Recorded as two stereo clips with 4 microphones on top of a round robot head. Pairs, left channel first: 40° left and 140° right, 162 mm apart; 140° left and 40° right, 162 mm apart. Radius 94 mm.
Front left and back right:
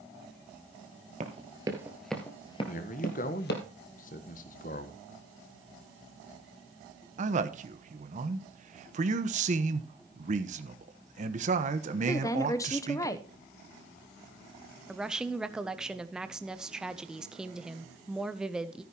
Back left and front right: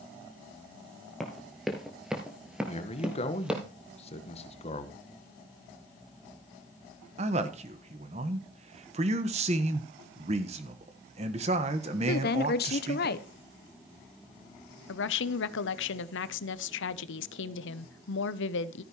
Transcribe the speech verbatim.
"Where are you going?" said Missus Garland. "I like you," he went on, "for you seem reasonable. And besides, a man then ought urged to you speak... to write. A rushing recollection of Maxineff's tragedies came to him, more vivid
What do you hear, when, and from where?
1.2 s running footsteps: 130° right, 1.9 m; by 3.6 s 40° left, 2.5 m
2.6 s a man speaking: 85° left, 1.4 m
7.2 s a man speaking: 95° right, 1.2 m
12.1 s a woman speaking: 110° left, 0.9 m
14.9 s a woman speaking: 135° left, 0.7 m